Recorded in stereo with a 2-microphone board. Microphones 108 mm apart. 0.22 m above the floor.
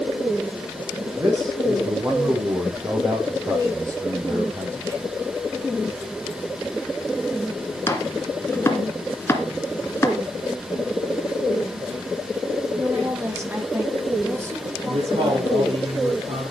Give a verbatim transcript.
This is the one reward held out to Prussians during their offensive. Recall all the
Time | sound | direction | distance
1.2 | a man speaking | 35° right (ahead or behind) | 7.5 m
7.9 | chopping | 25° left (ahead or behind) | 2.5 m
12.8 | a woman speaking | 25° right (ahead or behind) | 8 m
14.8 | a man speaking | 55° right (ahead or behind) | 7 m